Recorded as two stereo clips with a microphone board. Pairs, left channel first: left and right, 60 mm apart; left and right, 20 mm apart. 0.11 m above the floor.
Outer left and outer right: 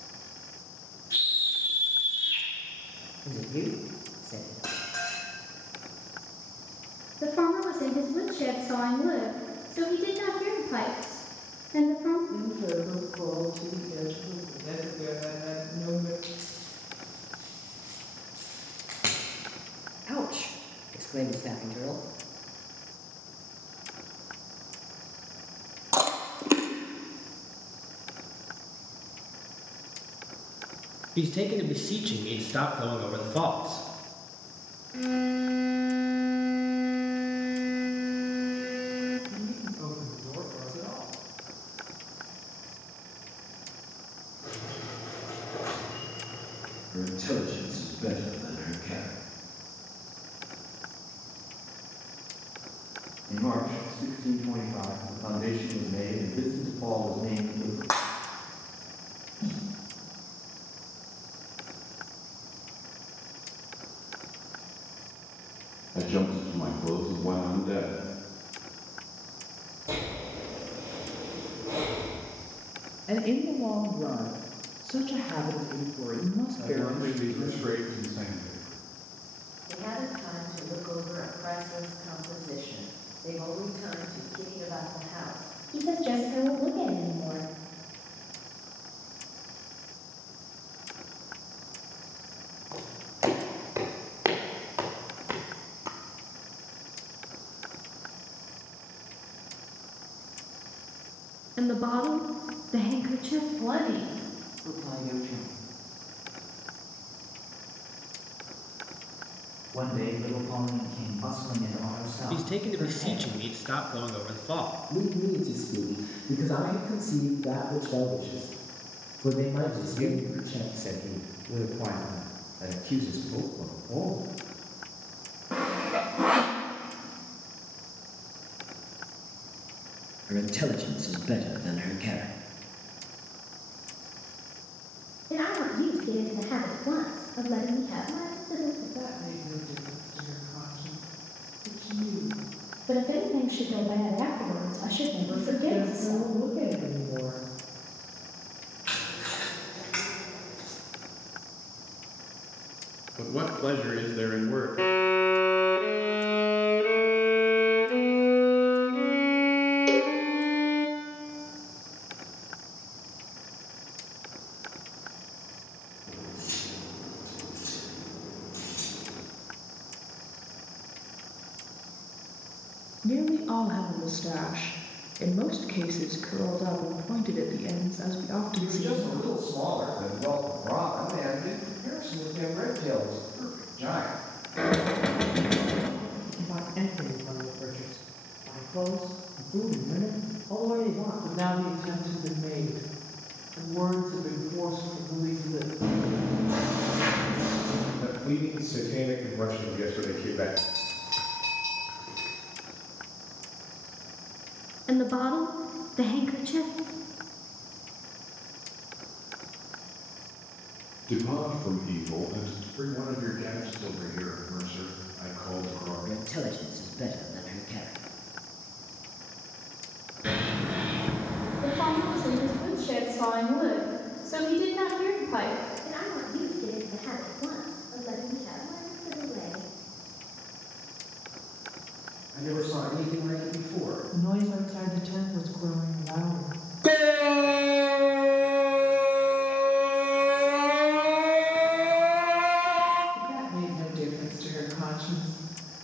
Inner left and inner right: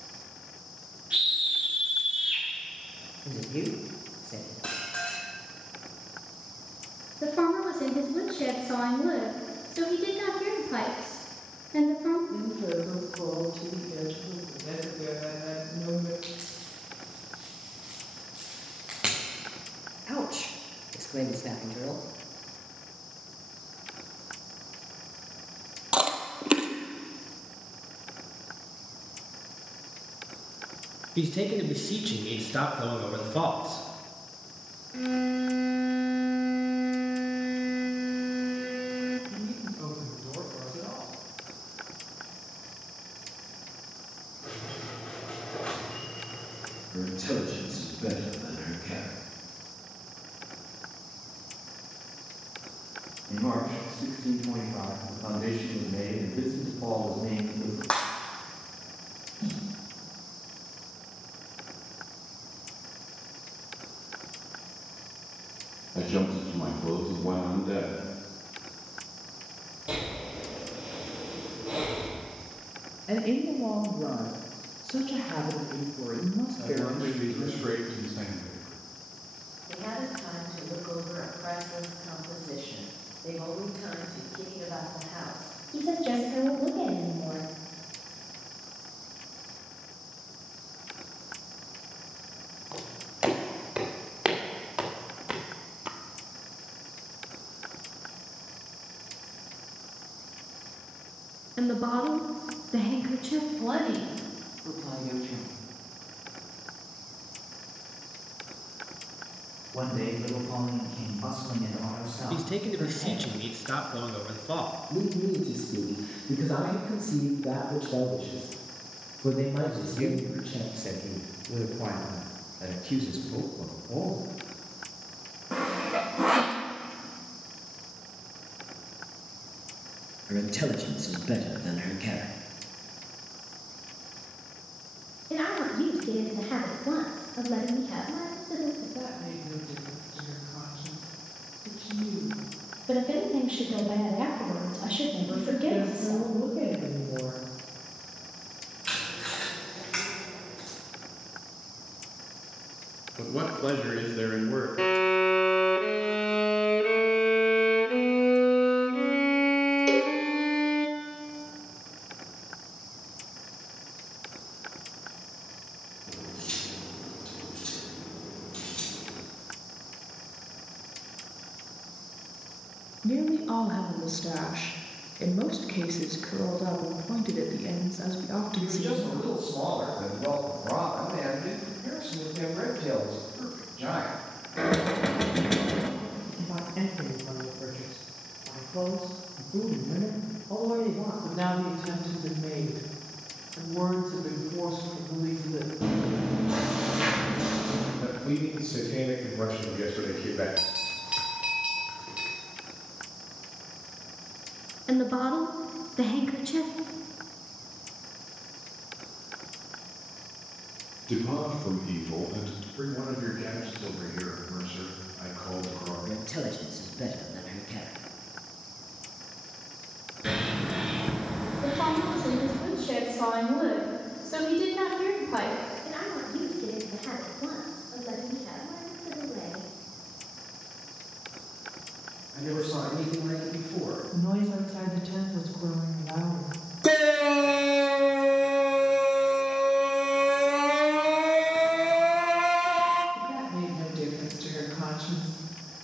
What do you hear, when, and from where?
1.1 s a scream: 75° right (ahead or behind), 6.5 m; by 2.4 s 70° right (ahead or behind), 8 m
3.2 s a man speaking: 50° left (ahead or behind), 2.5 m
4.6 s dishes clattering: 70° left (ahead or behind), 3 m
7.2 s a woman speaking: 40° left (ahead or behind), 1.5 m
12.3 s a woman speaking: 30° right (ahead or behind), 3 m
14.5 s a woman speaking: 15° left (ahead or behind), 3 m
16.2 s a pop: 55° right (ahead or behind), 5 m
20.1 s a man speaking: 20° right (ahead or behind), 1.8 m
25.9 s chewing: 50° right (ahead or behind), 0.9 m
31.2 s a man speaking: 15° right (ahead or behind), 1.4 m
34.9 s a violin: centre (ahead or behind), 0.6 m
39.3 s a man speaking: 65° right (ahead or behind), 3.5 m
44.4 s a squeak: 55° left (ahead or behind), 2.5 m
46.9 s a man speaking: 20° left (ahead or behind), 4.5 m
53.3 s a man speaking: 20° left (ahead or behind), 4.5 m
57.9 s breaking glass: 60° left (ahead or behind), 3 m
59.4 s a snare drum: 35° left (ahead or behind), 4 m
65.9 s a man speaking: 30° left (ahead or behind), 4.5 m
69.9 s breathing: 60° right (ahead or behind), 3.5 m
73.1 s a woman speaking: 5° left (ahead or behind), 1.6 m
76.6 s a man speaking: 55° right (ahead or behind), 3 m
79.7 s a woman speaking: 35° right (ahead or behind), 4.5 m
85.7 s a woman speaking: 15° right (ahead or behind), 4.5 m
92.7 s footsteps: 60° right (ahead or behind), 3.5 m; by 95.4 s 45° right (ahead or behind), 1.6 m
95.8 s a splash: 70° right (ahead or behind), 0.6 m
101.6 s a woman speaking: 20° right (ahead or behind), 1.1 m
103.6 s a woman speaking: 45° right (ahead or behind), 3.5 m
109.7 s a man speaking: 40° right (ahead or behind), 6 m
112.3 s a man speaking: 5° left (ahead or behind), 1.1 m
114.9 s a man speaking: 60° left (ahead or behind), 2.5 m
119.7 s a man speaking: 45° right (ahead or behind), 2 m
125.5 s sawing: 20° right (ahead or behind), 1.3 m
130.3 s a man speaking: 15° right (ahead or behind), 1.6 m
135.3 s a woman speaking: 60° left (ahead or behind), 3 m
138.8 s a woman speaking: 70° right (ahead or behind), 3.5 m
142.9 s a woman speaking: 60° right (ahead or behind), 3.5 m
145.3 s a woman speaking: 50° right (ahead or behind), 3.5 m
148.9 s tape being pulled: 25° left (ahead or behind), 4.5 m
153.2 s a man speaking: 20° left (ahead or behind), 1.7 m
154.8 s a violin: 35° left (ahead or behind), 0.7 m
159.9 s a cowbell: 5° left (ahead or behind), 1.7 m
166.1 s cutlery clinking: 50° left (ahead or behind), 2 m
173.0 s a woman speaking: 20° left (ahead or behind), 1.5 m
178.6 s a man speaking: 70° right (ahead or behind), 5 m
184.6 s knocking: 10° left (ahead or behind), 0.8 m
186.0 s a man speaking: 5° left (ahead or behind), 2.0 m
191.2 s a woman speaking: 45° right (ahead or behind), 4 m
195.8 s chewing: 45° right (ahead or behind), 4 m
198.0 s a man speaking: 55° left (ahead or behind), 4 m
200.6 s a bell: 70° right (ahead or behind), 2.5 m
204.9 s a woman speaking: 20° left (ahead or behind), 1.2 m
211.1 s a man speaking: 35° left (ahead or behind), 2.5 m
212.8 s a man speaking: 75° right (ahead or behind), 6 m
216.1 s a man speaking: 25° left (ahead or behind), 2.0 m
220.2 s a bird: 25° right (ahead or behind), 1.7 m
221.6 s a woman speaking: 50° left (ahead or behind), 4.5 m
225.8 s a woman speaking: 35° left (ahead or behind), 4 m
232.3 s a man speaking: 35° right (ahead or behind), 6 m
234.1 s a woman speaking: centre (ahead or behind), 3 m
236.8 s a shout: 25° right (ahead or behind), 1.2 m
243.2 s a woman speaking: 25° right (ahead or behind), 5 m